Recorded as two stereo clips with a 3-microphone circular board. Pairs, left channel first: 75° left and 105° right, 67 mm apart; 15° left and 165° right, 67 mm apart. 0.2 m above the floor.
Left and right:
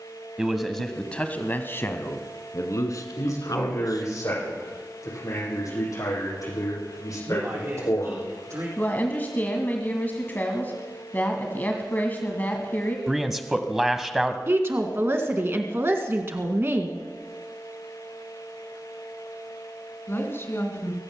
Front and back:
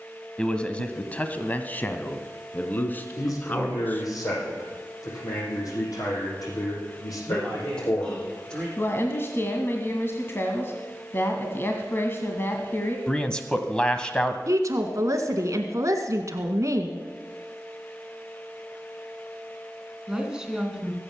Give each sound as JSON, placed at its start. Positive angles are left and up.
{"t": 0.4, "sound": "a man speaking", "azimuth_deg": -40, "distance_m": 1.1}
{"t": 3.2, "sound": "a man speaking", "azimuth_deg": 40, "distance_m": 9.0}
{"t": 7.3, "sound": "a man speaking", "azimuth_deg": -65, "distance_m": 7.5}
{"t": 8.8, "sound": "a woman speaking", "azimuth_deg": 30, "distance_m": 1.8}
{"t": 13.1, "sound": "a man speaking", "azimuth_deg": -30, "distance_m": 1.0}
{"t": 14.5, "sound": "a woman speaking", "azimuth_deg": -150, "distance_m": 1.8}
{"t": 20.1, "sound": "a woman speaking", "azimuth_deg": 115, "distance_m": 2.5}